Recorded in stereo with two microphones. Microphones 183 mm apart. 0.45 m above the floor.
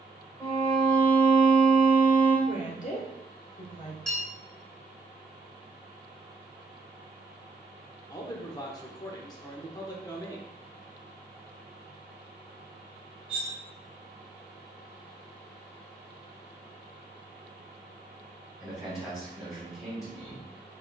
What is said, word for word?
Granted. We provide. All LibriVox recordings are in the public domain. And a fantastic notion came to me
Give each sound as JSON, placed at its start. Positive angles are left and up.
{"t": 0.4, "sound": "a violin", "side_deg": 15, "distance_m": 1.5}
{"t": 2.5, "sound": "a woman speaking", "side_deg": 45, "distance_m": 1.4}
{"t": 4.1, "sound": "a bell", "side_deg": 5, "distance_m": 1.2}
{"t": 8.1, "sound": "a man speaking", "side_deg": 20, "distance_m": 0.8}
{"t": 13.3, "sound": "cutlery clinking", "side_deg": -10, "distance_m": 2.5}
{"t": 18.6, "sound": "a man speaking", "side_deg": -5, "distance_m": 2.5}